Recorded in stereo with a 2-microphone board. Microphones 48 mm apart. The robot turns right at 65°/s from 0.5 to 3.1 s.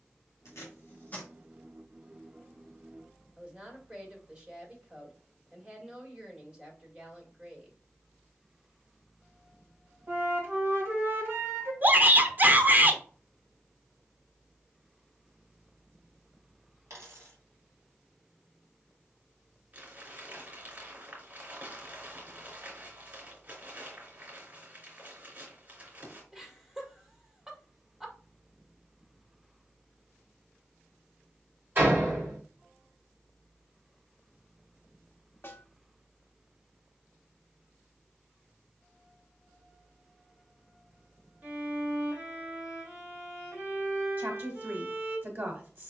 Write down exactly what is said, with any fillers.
I was not afraid of the shabby coat and had no yearnings after gallant grave. What are you doing? Chapter three. The Goths.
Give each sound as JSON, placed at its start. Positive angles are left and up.
{"t": 0.5, "sound": "tape being pulled", "side_deg": 75, "distance_m": 1.7}
{"t": 3.4, "sound": "a woman speaking", "side_deg": -25, "distance_m": 2.0}
{"t": 10.1, "sound": "a flute", "side_deg": -50, "distance_m": 1.6}
{"t": 11.8, "sound": "a shout", "side_deg": -35, "distance_m": 0.8}
{"t": 16.9, "sound": "a dropped coin", "side_deg": -70, "distance_m": 3.0}
{"t": 19.7, "sound": "crumpling", "side_deg": -40, "distance_m": 2.5}
{"t": 26.3, "sound": "laughter", "side_deg": -10, "distance_m": 1.6}
{"t": 31.8, "sound": "a door slam", "side_deg": -45, "distance_m": 3.5}
{"t": 35.4, "sound": "a snare drum", "side_deg": 45, "distance_m": 1.1}
{"t": 41.4, "sound": "a violin", "side_deg": -35, "distance_m": 1.9}
{"t": 44.2, "sound": "a woman speaking", "side_deg": -40, "distance_m": 1.7}